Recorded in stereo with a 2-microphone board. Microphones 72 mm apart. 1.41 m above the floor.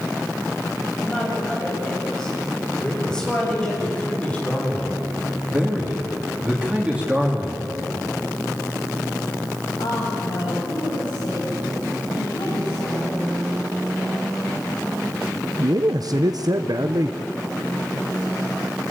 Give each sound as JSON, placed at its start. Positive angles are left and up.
{"t": 1.0, "sound": "a woman speaking", "side_deg": 10, "distance_m": 8.5}
{"t": 2.8, "sound": "a man speaking", "side_deg": 15, "distance_m": 4.0}
{"t": 5.5, "sound": "a man speaking", "side_deg": -15, "distance_m": 3.0}
{"t": 9.8, "sound": "a woman speaking", "side_deg": 80, "distance_m": 9.5}
{"t": 15.6, "sound": "a man speaking", "side_deg": -60, "distance_m": 0.9}